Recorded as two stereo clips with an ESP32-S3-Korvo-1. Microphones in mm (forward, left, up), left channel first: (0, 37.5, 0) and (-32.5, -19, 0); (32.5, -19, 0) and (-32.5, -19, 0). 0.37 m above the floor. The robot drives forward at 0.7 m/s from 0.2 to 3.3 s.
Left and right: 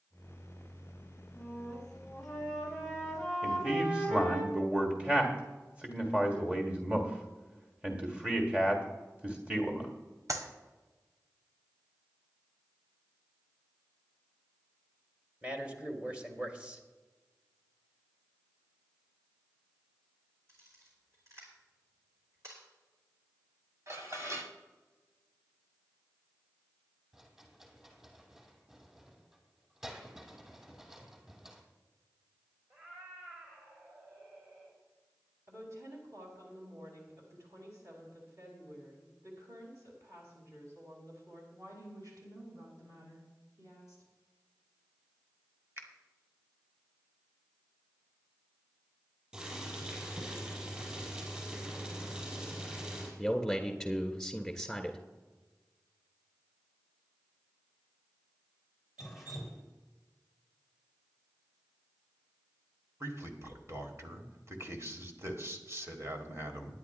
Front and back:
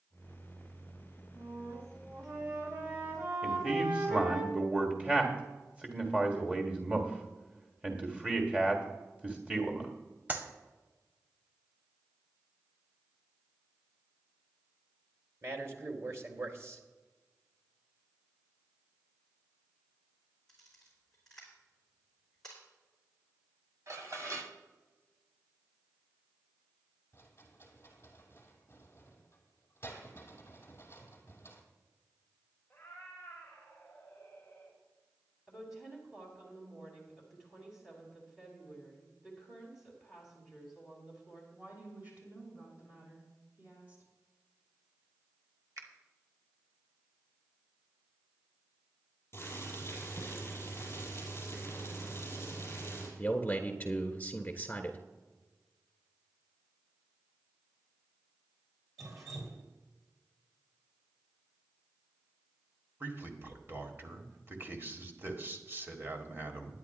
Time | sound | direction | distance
1.4 | a flute | 145° left | 4.5 m
3.4 | a man speaking | 150° right | 1.6 m
10.3 | a clap | 125° right | 1.4 m
15.4 | a man speaking | straight behind | 1.8 m
20.5 | a camera shutter | 80° right | 5 m
23.9 | dishes clattering | 155° right | 1.6 m
27.1 | a rattle | 40° right | 3 m
32.7 | a cat meowing | 75° right | 6 m
35.5 | a woman speaking | 95° right | 3 m
41.5 | a woman speaking | 120° right | 5.5 m
45.8 | a finger snap | 165° right | 1.8 m
49.3 | boiling | 50° right | 6 m
53.2 | a man speaking | 25° right | 1.5 m
59.0 | dripping | 155° left | 3 m
63.0 | a man speaking | 140° right | 1.7 m